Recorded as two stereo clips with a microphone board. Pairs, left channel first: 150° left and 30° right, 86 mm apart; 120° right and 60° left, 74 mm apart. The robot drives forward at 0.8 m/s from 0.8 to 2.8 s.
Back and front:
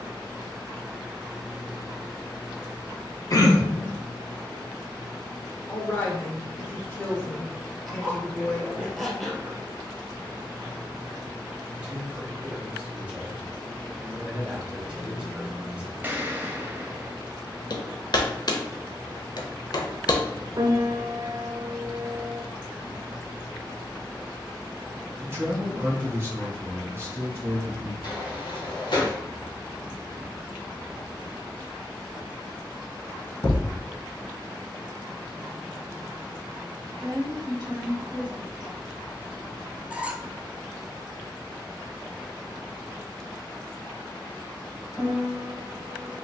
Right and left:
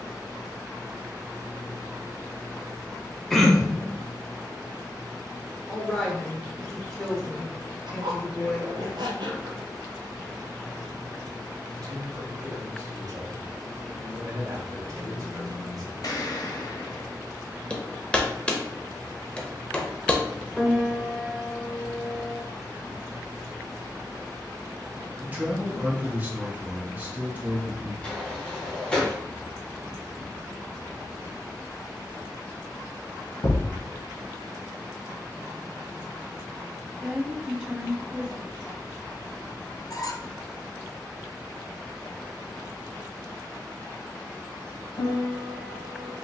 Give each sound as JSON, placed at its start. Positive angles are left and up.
{"t": 3.3, "sound": "throat clearing", "azimuth_deg": 155, "distance_m": 0.9}
{"t": 5.7, "sound": "a woman speaking", "azimuth_deg": 170, "distance_m": 0.8}
{"t": 7.9, "sound": "a zipper", "azimuth_deg": 60, "distance_m": 1.4}
{"t": 11.7, "sound": "a man speaking", "azimuth_deg": 45, "distance_m": 1.9}
{"t": 16.0, "sound": "an explosion", "azimuth_deg": -95, "distance_m": 0.8}
{"t": 17.7, "sound": "hammering", "azimuth_deg": 165, "distance_m": 0.7}
{"t": 20.6, "sound": "a piano", "azimuth_deg": -30, "distance_m": 0.6}
{"t": 25.2, "sound": "a man speaking", "azimuth_deg": 5, "distance_m": 1.6}
{"t": 28.0, "sound": "a sliding door", "azimuth_deg": 165, "distance_m": 2.0}
{"t": 33.4, "sound": "a thud", "azimuth_deg": -155, "distance_m": 1.1}
{"t": 37.0, "sound": "a woman speaking", "azimuth_deg": -10, "distance_m": 2.0}
{"t": 39.9, "sound": "a squeak", "azimuth_deg": -100, "distance_m": 0.6}
{"t": 45.0, "sound": "a piano", "azimuth_deg": -105, "distance_m": 1.5}